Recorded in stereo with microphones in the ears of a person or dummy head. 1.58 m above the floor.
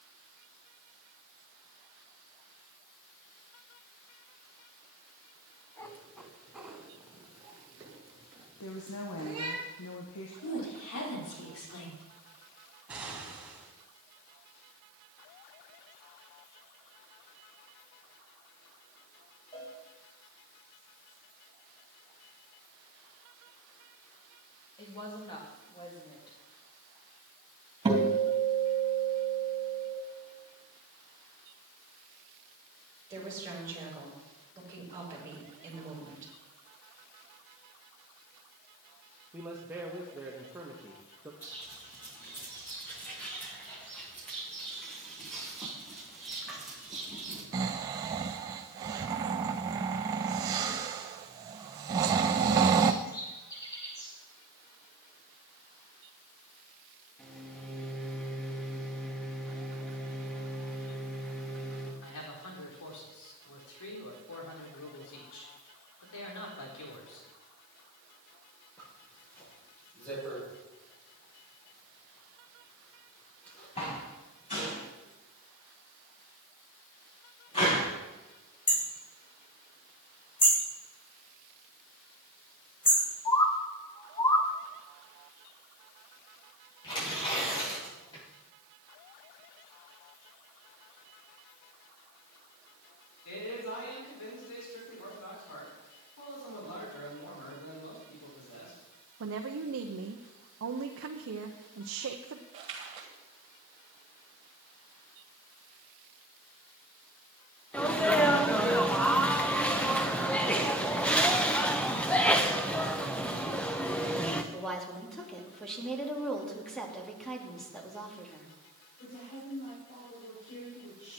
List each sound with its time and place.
5.8 s a cat meowing: 15° left (ahead or behind), 1.8 m; by 9.6 s 30° right (ahead or behind), 4.5 m
8.6 s a woman speaking: 70° left (ahead or behind), 1.4 m
10.4 s a woman speaking: 75° left (ahead or behind), 5 m
12.9 s an explosion: 10° right (ahead or behind), 2 m
19.5 s a cowbell: 20° left (ahead or behind), 6.5 m
24.8 s a woman speaking: 20° left (ahead or behind), 3 m
27.9 s a guitar: 20° right (ahead or behind), 3 m
33.1 s a woman speaking: 20° right (ahead or behind), 7 m
39.3 s a man speaking: 15° right (ahead or behind), 1.6 m
41.4 s footsteps: 15° left (ahead or behind), 7 m; by 47.4 s 10° right (ahead or behind), 5 m
47.5 s snoring: 20° right (ahead or behind), 0.6 m
53.0 s a bird: 15° left (ahead or behind), 1.9 m
57.2 s a microwave: centre (ahead or behind), 2.5 m
62.0 s a man speaking: 80° left, 4 m
68.8 s a zipper: 5° left (ahead or behind), 7 m
73.8 s a door slam: 35° left (ahead or behind), 8 m
78.7 s hammering: 10° left (ahead or behind), 4.5 m
83.2 s a bird: 20° left (ahead or behind), 1.8 m
86.8 s tearing paper: 25° left (ahead or behind), 7 m
93.2 s a man speaking: 80° left, 6 m
99.2 s a woman speaking: 65° right (ahead or behind), 1.0 m
102.5 s a splash: 25° right (ahead or behind), 1.6 m
107.7 s a sneeze: 5° left (ahead or behind), 1.3 m
114.5 s a woman speaking: centre (ahead or behind), 2.5 m
119.0 s a woman speaking: 55° left (ahead or behind), 6.5 m